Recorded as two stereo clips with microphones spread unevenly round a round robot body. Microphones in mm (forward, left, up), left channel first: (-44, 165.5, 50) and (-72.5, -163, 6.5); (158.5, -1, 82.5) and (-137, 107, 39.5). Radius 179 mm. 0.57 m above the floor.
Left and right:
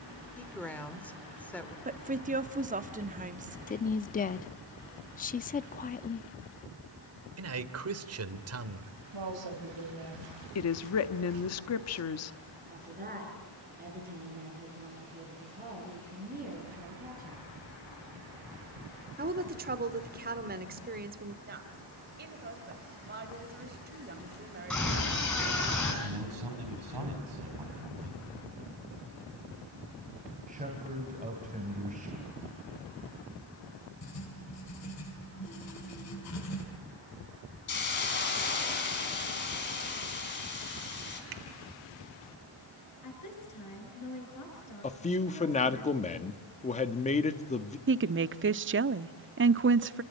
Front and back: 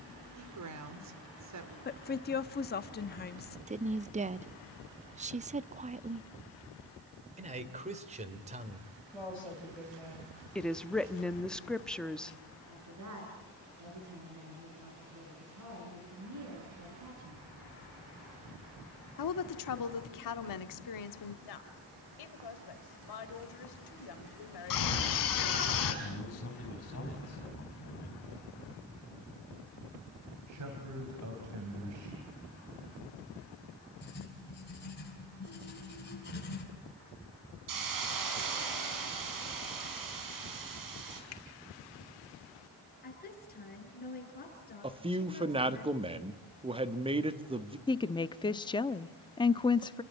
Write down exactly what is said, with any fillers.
grounds, so... But Fritjof was often house. Sydney is dead, she said quietly. In a Christian tongue. It is written in the scriptures. How about the trouble that the cattlemen experience when... Now, in prospect, my daughter is too young to marry... You want something of science, my father. Shepherd of tender sheep. A few fanatical men who had made it the... He could make fish jelly and quince for...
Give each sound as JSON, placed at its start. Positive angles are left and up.
{"t": 0.4, "sound": "a woman speaking", "azimuth_deg": 175, "distance_m": 2.0}
{"t": 1.9, "sound": "a woman speaking", "azimuth_deg": -70, "distance_m": 1.0}
{"t": 3.7, "sound": "a woman speaking", "azimuth_deg": 140, "distance_m": 0.6}
{"t": 7.4, "sound": "a man speaking", "azimuth_deg": -135, "distance_m": 1.7}
{"t": 9.1, "sound": "a woman speaking", "azimuth_deg": -110, "distance_m": 4.0}
{"t": 10.6, "sound": "a woman speaking", "azimuth_deg": 75, "distance_m": 1.1}
{"t": 12.7, "sound": "a woman speaking", "azimuth_deg": -160, "distance_m": 9.5}
{"t": 19.2, "sound": "a woman speaking", "azimuth_deg": -40, "distance_m": 1.7}
{"t": 21.4, "sound": "a woman speaking", "azimuth_deg": -35, "distance_m": 3.0}
{"t": 24.7, "sound": "a scream", "azimuth_deg": 0, "distance_m": 6.0}
{"t": 26.0, "sound": "a man speaking", "azimuth_deg": -75, "distance_m": 4.5}
{"t": 30.5, "sound": "a man speaking", "azimuth_deg": -160, "distance_m": 3.5}
{"t": 34.0, "sound": "writing", "azimuth_deg": 40, "distance_m": 6.0}
{"t": 37.7, "sound": "a hiss", "azimuth_deg": 145, "distance_m": 5.0}
{"t": 41.3, "sound": "a finger snap", "azimuth_deg": -65, "distance_m": 4.0}
{"t": 43.0, "sound": "a woman speaking", "azimuth_deg": 40, "distance_m": 7.5}
{"t": 44.8, "sound": "a man speaking", "azimuth_deg": 145, "distance_m": 1.3}
{"t": 47.9, "sound": "a woman speaking", "azimuth_deg": -100, "distance_m": 0.7}